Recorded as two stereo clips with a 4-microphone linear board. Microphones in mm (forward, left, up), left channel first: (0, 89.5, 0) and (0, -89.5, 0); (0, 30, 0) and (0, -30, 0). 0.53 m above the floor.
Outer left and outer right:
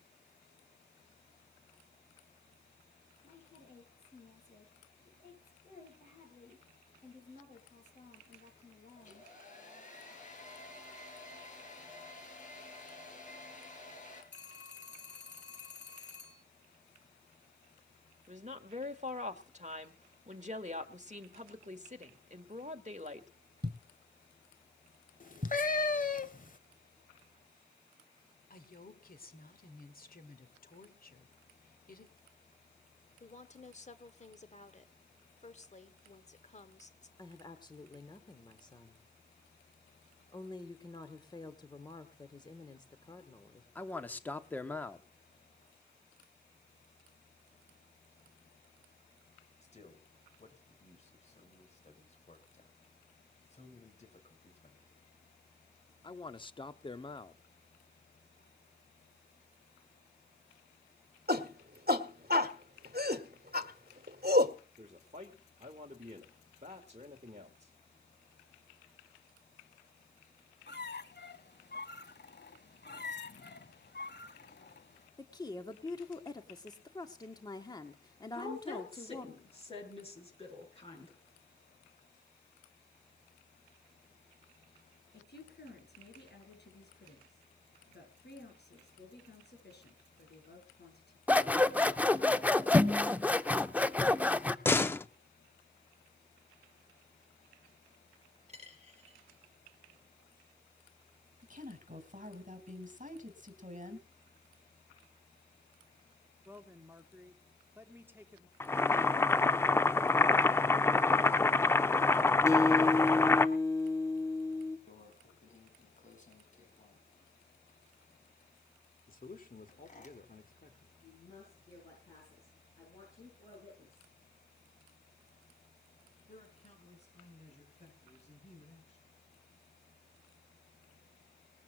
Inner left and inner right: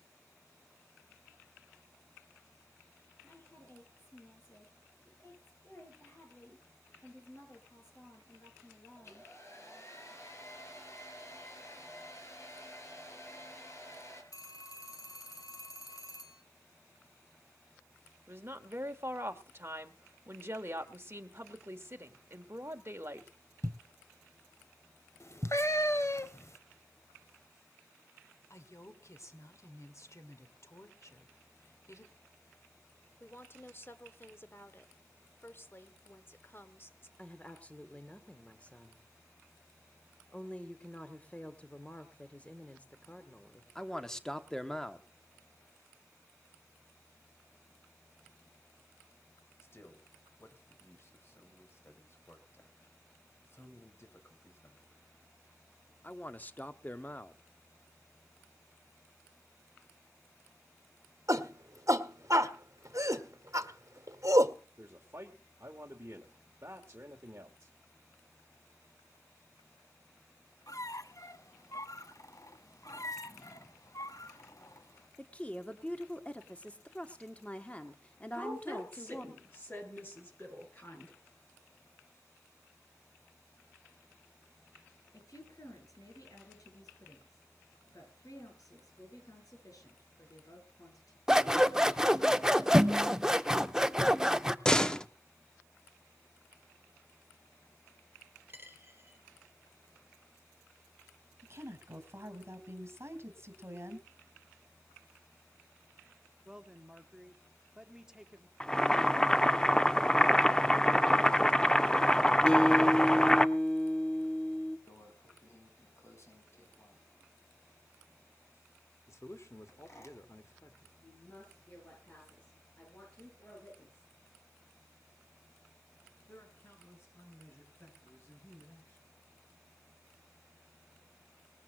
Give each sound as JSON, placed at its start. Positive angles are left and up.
{"t": 3.2, "sound": "a woman speaking", "side_deg": 40, "distance_m": 9.0}
{"t": 9.0, "sound": "a hair dryer", "side_deg": 45, "distance_m": 5.5}
{"t": 14.3, "sound": "a phone ringing", "side_deg": 70, "distance_m": 2.5}
{"t": 18.3, "sound": "a woman speaking", "side_deg": -40, "distance_m": 1.6}
{"t": 23.6, "sound": "a thud", "side_deg": -65, "distance_m": 1.8}
{"t": 25.2, "sound": "a cat meowing", "side_deg": 50, "distance_m": 1.1}
{"t": 28.5, "sound": "a woman speaking", "side_deg": 55, "distance_m": 2.0}
{"t": 33.2, "sound": "a woman speaking", "side_deg": 40, "distance_m": 1.4}
{"t": 37.2, "sound": "a woman speaking", "side_deg": 25, "distance_m": 1.3}
{"t": 43.8, "sound": "a man speaking", "side_deg": 10, "distance_m": 1.0}
{"t": 49.6, "sound": "a man speaking", "side_deg": 40, "distance_m": 3.5}
{"t": 56.0, "sound": "a man speaking", "side_deg": 30, "distance_m": 0.8}
{"t": 61.3, "sound": "a shout", "side_deg": -60, "distance_m": 1.4}
{"t": 64.8, "sound": "a man speaking", "side_deg": -35, "distance_m": 1.8}
{"t": 70.7, "sound": "a squeak", "side_deg": 70, "distance_m": 1.1}
{"t": 75.2, "sound": "a woman speaking", "side_deg": 20, "distance_m": 1.4}
{"t": 78.3, "sound": "a woman speaking", "side_deg": 35, "distance_m": 9.0}
{"t": 85.1, "sound": "a woman speaking", "side_deg": 70, "distance_m": 7.5}
{"t": 91.3, "sound": "scissors", "side_deg": -10, "distance_m": 0.6}
{"t": 94.7, "sound": "a door slam", "side_deg": 10, "distance_m": 0.8}
{"t": 98.5, "sound": "a dropped coin", "side_deg": -40, "distance_m": 3.5}
{"t": 101.4, "sound": "a woman speaking", "side_deg": -45, "distance_m": 3.0}
{"t": 106.5, "sound": "a man speaking", "side_deg": -10, "distance_m": 1.2}
{"t": 108.6, "sound": "boiling", "side_deg": 15, "distance_m": 0.5}
{"t": 112.5, "sound": "a guitar", "side_deg": 15, "distance_m": 1.1}
{"t": 114.9, "sound": "a microwave", "side_deg": 45, "distance_m": 4.0}
{"t": 119.1, "sound": "a man speaking", "side_deg": 50, "distance_m": 2.0}
{"t": 121.0, "sound": "a woman speaking", "side_deg": 40, "distance_m": 9.0}
{"t": 126.3, "sound": "a man speaking", "side_deg": 35, "distance_m": 7.5}